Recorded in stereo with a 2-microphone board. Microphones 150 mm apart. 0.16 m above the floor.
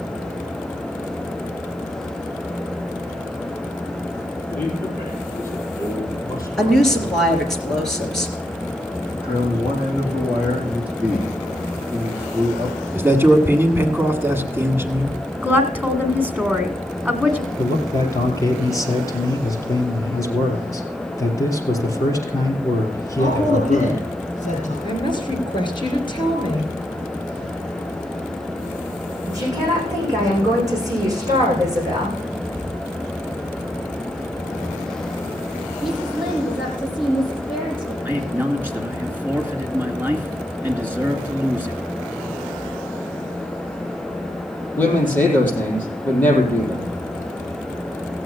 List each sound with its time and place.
4.5 s a man speaking: 10° left (ahead or behind), 4 m; by 7.3 s 25° left (ahead or behind), 5 m
6.6 s a woman speaking: 5° left (ahead or behind), 3 m
9.2 s a man speaking: 10° right (ahead or behind), 6.5 m
12.9 s a man speaking: 15° right (ahead or behind), 1.6 m
15.4 s a woman speaking: 10° right (ahead or behind), 1.4 m
17.6 s a man speaking: 20° left (ahead or behind), 3 m
23.2 s a man speaking: 55° left (ahead or behind), 4.5 m
24.8 s a woman speaking: 35° left (ahead or behind), 2.5 m
29.3 s a woman speaking: 25° right (ahead or behind), 8.5 m
35.8 s a woman speaking: centre (ahead or behind), 6 m
38.0 s a man speaking: 15° right (ahead or behind), 2.5 m
44.8 s a man speaking: 10° left (ahead or behind), 4 m